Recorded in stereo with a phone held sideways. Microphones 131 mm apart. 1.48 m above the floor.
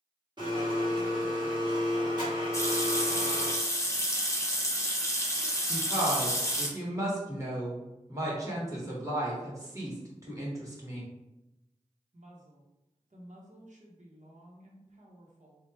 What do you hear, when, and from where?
0.4 s a blender: 35° right (ahead or behind), 1.5 m
2.5 s a running tap: 25° left (ahead or behind), 0.7 m
5.7 s a woman speaking: 25° right (ahead or behind), 1.3 m
12.1 s a woman speaking: 65° right (ahead or behind), 1.0 m